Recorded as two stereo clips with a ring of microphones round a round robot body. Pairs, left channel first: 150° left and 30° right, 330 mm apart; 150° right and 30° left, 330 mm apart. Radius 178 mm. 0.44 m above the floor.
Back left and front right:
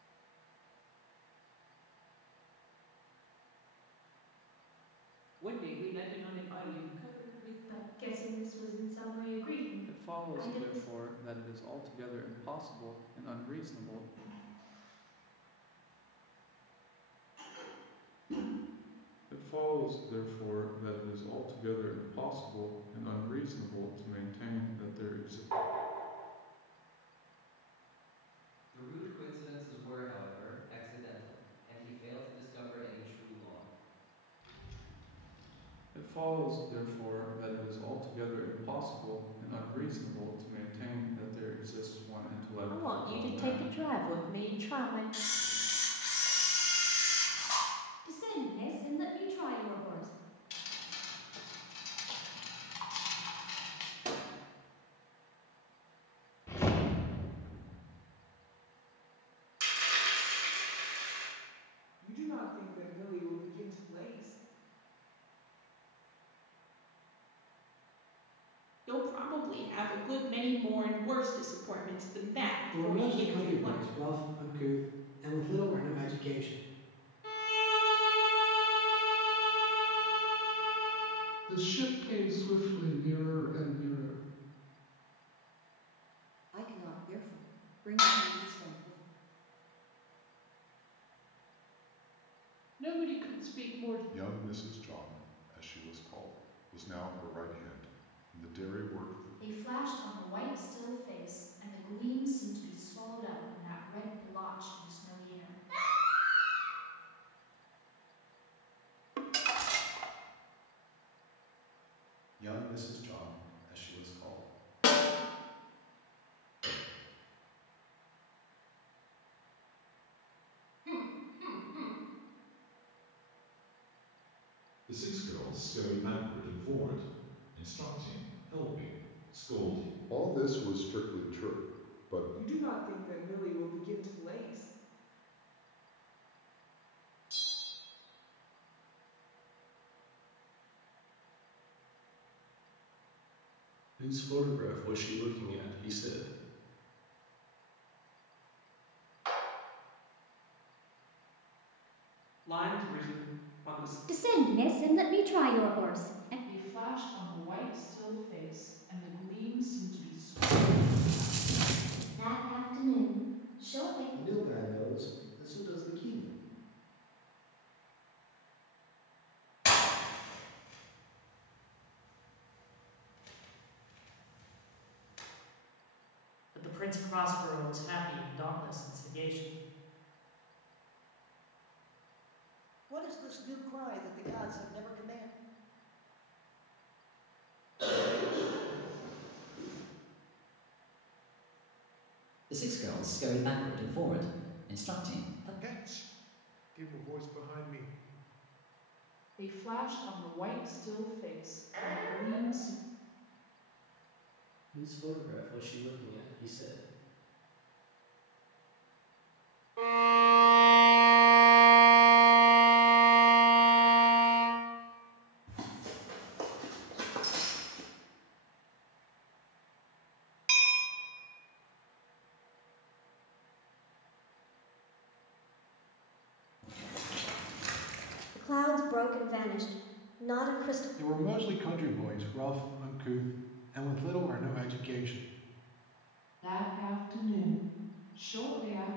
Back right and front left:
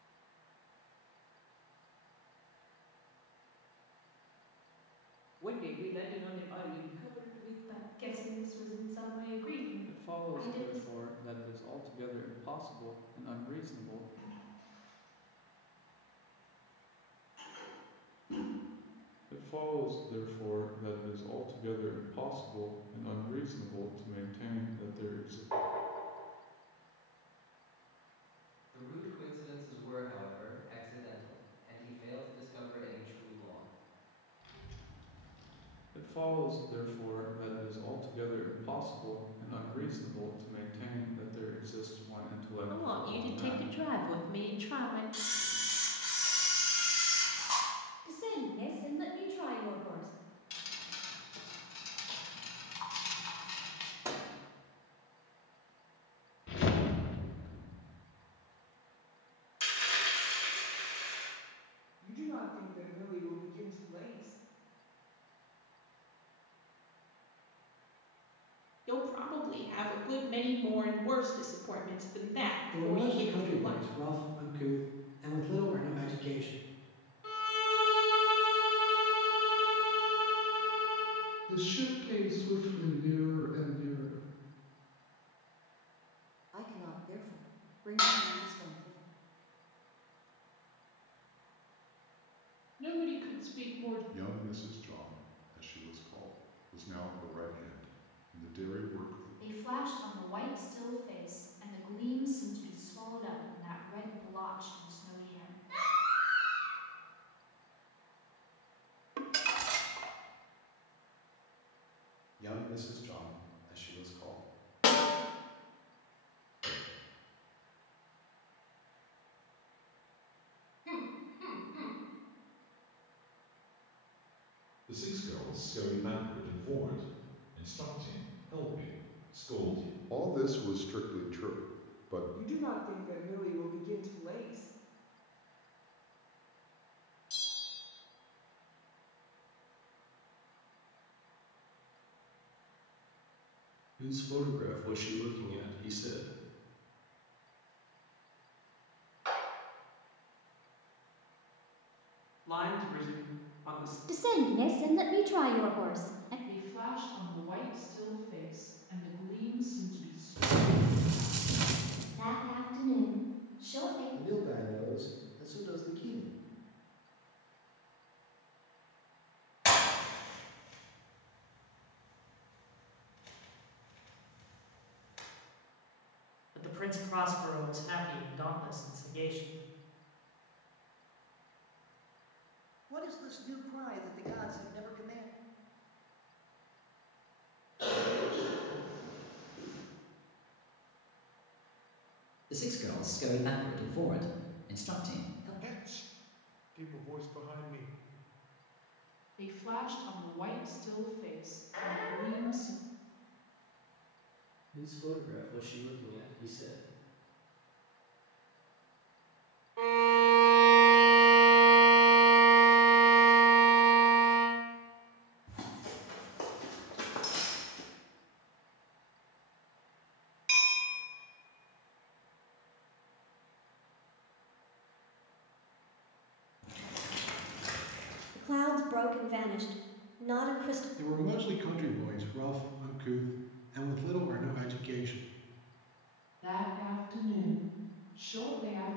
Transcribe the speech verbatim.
It follows, therefore, that it is altogether impossible and unreasonable It follows, therefore, that it is altogether impossible and unreasonable to maintain that there exists. It follows, therefore, that it is altogether impossible and unreasonable to maintain that there exists one I intellect for want you all to take a matter. drive with me and try my Descend, miss, and let me try your horse. You do not think that Millie will begin to lace? You'll probably have a good many more and worse disappointments than that before you Dolores get your Humphrey life. was rough, uncouth, and with little or no education. The ship came swiftly nearer and nearer. I cannot, therefore, bring to you the stone of Nobody could speak more. Young Missus Jotham, as she was called, was now at her right hand, and the dairy work that They flashed on her white, still face, and the gleams seemed to be swallowed up in that red blotch in the snowy hair. young Missus Jotham, as she was called, The six girls scurry backward and forward, instructing, helping, scolding. All this was strictly true, but You do not think that Millie will begin to lace? Whose photograph was she looking at? He said. Lines written on the Descend, miss, and let me try your horse. They flashed on her white, still face, and the gleams seemed to be That afternoon, shortly. The new guy knows, and so does the key. But the Prince Prospero was happy and dauntless and sagacious. What is this new cry that the gods have never commanded? The six girls scurry backward and forward, instructing, help. Catch! Came a voice behind me. They flashed on her white, still face, and the gleams. Whose photograph was she looking at? He said. The clouds broke and vanished. Not a crystal. They were mostly country boys, rough, uncouth, and with little or no education. That afternoon, shortly after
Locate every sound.
5.4 s a woman speaking: 90° right, 0.8 m; by 7.6 s 40° right, 3.5 m
7.7 s a woman speaking: 160° right, 2.5 m
9.9 s a man speaking: 115° right, 0.7 m
14.2 s a toilet flushing: 90° right, 1.6 m
19.3 s a man speaking: 155° left, 0.8 m
25.5 s tapping: 50° right, 2 m
28.7 s a man speaking: 145° right, 2.5 m
34.4 s a child speaking: 165° right, 1.3 m
35.9 s a man speaking: 85° right, 1.2 m
42.7 s a woman speaking: 135° right, 1.0 m
45.1 s a camera shutter: 165° left, 1.9 m
48.0 s a woman speaking: 170° left, 2 m
50.5 s dripping: 170° left, 0.7 m
54.0 s a microwave: 35° right, 0.9 m
56.5 s a whoosh: 135° right, 0.5 m
59.6 s a dropped coin: 75° right, 2 m
62.0 s a woman speaking: 45° right, 2.5 m
68.9 s a woman speaking: 90° right, 1.3 m
72.7 s a man speaking: 60° right, 1.5 m
77.2 s a violin: 165° right, 0.9 m
81.5 s a woman speaking: 160° left, 2 m
86.5 s a woman speaking: 35° right, 0.8 m
88.0 s dishes clattering: 135° left, 1.5 m
92.8 s a woman speaking: 130° right, 1.4 m
94.1 s a man speaking: 60° left, 0.9 m
99.4 s a woman speaking: 155° right, 2.5 m
105.7 s a baby crying: 35° right, 3 m
109.2 s crumpling: 5° right, 0.6 m
112.4 s a man speaking: 70° right, 1.7 m
114.8 s a snare drum: 165° right, 0.7 m
116.6 s a piano: 80° right, 2.5 m
120.8 s laughter: 90° right, 2.5 m
124.9 s a man speaking: 55° right, 1.7 m
130.1 s a man speaking: 115° left, 0.9 m
132.3 s a woman speaking: 140° left, 0.9 m
137.3 s a bell: 115° right, 1.5 m
144.0 s a man speaking: 20° right, 1.2 m
149.2 s a clap: 25° right, 2.5 m
152.5 s a woman speaking: 155° right, 1.7 m
154.1 s a woman speaking: 35° right, 0.7 m
156.5 s a woman speaking: 35° right, 3 m
160.4 s an explosion: straight ahead, 0.6 m
162.2 s a woman speaking: 90° right, 2.0 m
164.2 s a man speaking: straight behind, 2 m
169.7 s a pop: 165° right, 2.5 m
176.6 s a man speaking: straight behind, 1.3 m
182.9 s a man speaking: 25° left, 0.9 m
184.2 s knocking: 135° left, 1.0 m
187.8 s a cough: 90° right, 2.5 m
192.5 s a man speaking: 95° right, 1.3 m
195.6 s a man speaking: 20° right, 0.8 m
199.4 s a woman speaking: 130° right, 1.3 m
201.7 s a squeak: 100° right, 0.5 m
204.7 s a man speaking: 30° right, 2.5 m
209.8 s a violin: 5° left, 0.5 m
215.5 s running footsteps: 90° right, 2 m; by 217.9 s 95° right, 0.8 m
220.5 s a bell: 30° right, 1.3 m
226.6 s footsteps: 135° right, 1.2 m; by 228.2 s 25° right, 0.8 m
228.3 s a woman speaking: 85° left, 0.8 m
231.0 s a man speaking: 55° left, 0.8 m
236.4 s a woman speaking: 175° left, 2.5 m